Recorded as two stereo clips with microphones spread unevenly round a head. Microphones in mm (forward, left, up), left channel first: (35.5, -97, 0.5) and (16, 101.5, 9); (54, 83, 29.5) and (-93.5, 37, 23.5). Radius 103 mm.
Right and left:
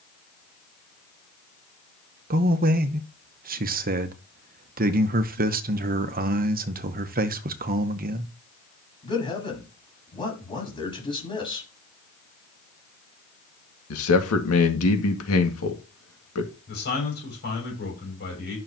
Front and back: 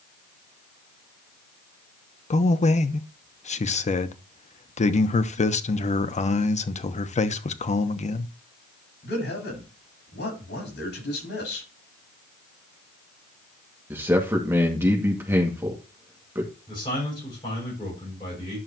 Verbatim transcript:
"Go away," she said, digging her fist into her eyes until her face was calm again. Good heaven! What was there to dismiss? This effort may indeed be painful, but... The silence was finally broken by the eight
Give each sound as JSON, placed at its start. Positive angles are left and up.
{"t": 2.3, "sound": "a man speaking", "azimuth_deg": 55, "distance_m": 1.0}
{"t": 9.0, "sound": "a man speaking", "azimuth_deg": -20, "distance_m": 6.5}
{"t": 13.9, "sound": "a man speaking", "azimuth_deg": -85, "distance_m": 2.0}
{"t": 16.7, "sound": "a man speaking", "azimuth_deg": -50, "distance_m": 6.5}